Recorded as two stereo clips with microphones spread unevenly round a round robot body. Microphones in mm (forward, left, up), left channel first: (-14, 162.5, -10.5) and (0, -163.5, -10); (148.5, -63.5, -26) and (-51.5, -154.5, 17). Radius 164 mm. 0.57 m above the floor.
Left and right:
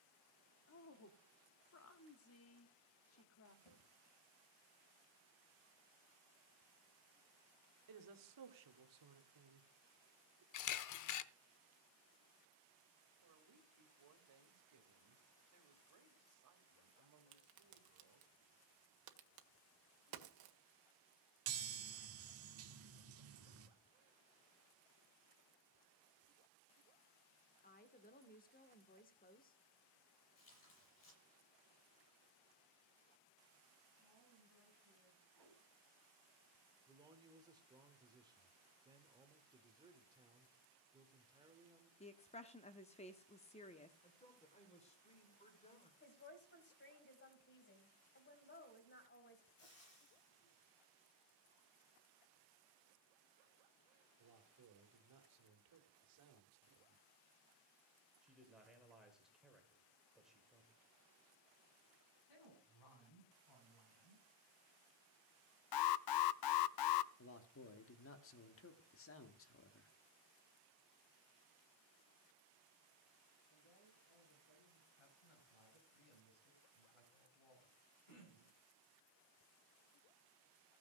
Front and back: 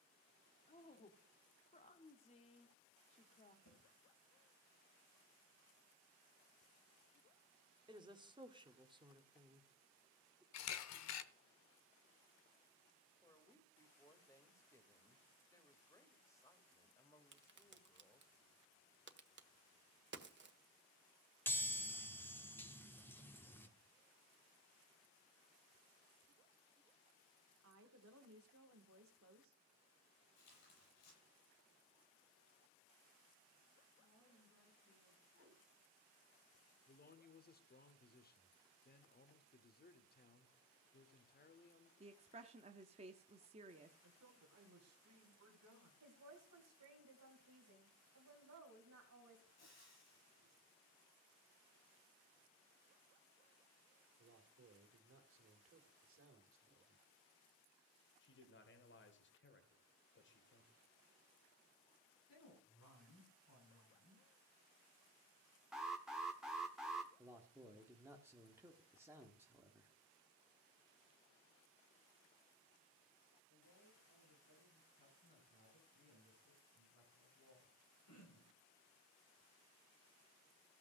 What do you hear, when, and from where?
0.7 s a woman speaking: 65° left, 1.1 m
3.6 s a thud: 70° left, 3.5 m
7.9 s a woman speaking: 80° right, 1.7 m
10.5 s a camera shutter: 50° left, 0.6 m
13.2 s a woman speaking: 50° right, 2 m
17.3 s a crack: 110° right, 1.5 m
21.5 s a chime: 45° right, 1.4 m
27.6 s a woman speaking: 155° left, 1.1 m
30.4 s tearing paper: 35° left, 7.5 m
34.0 s a woman speaking: 70° left, 8 m
35.3 s a whoosh: 10° left, 3.5 m
36.9 s a man speaking: 10° right, 1.4 m
42.0 s a woman speaking: 145° left, 0.7 m
44.0 s a man speaking: 165° left, 2 m
46.0 s a woman speaking: 155° left, 2.5 m
49.6 s frying: 40° left, 9.5 m
54.2 s a man speaking: 125° right, 2.0 m
58.2 s a man speaking: straight ahead, 2.0 m
62.3 s a woman speaking: 65° left, 6 m
65.7 s an alarm: 110° left, 0.5 m
67.2 s a man speaking: 115° left, 1.1 m
73.5 s a man speaking: 45° left, 9 m
75.0 s a man speaking: 95° left, 4.5 m
78.1 s throat clearing: 60° left, 7.5 m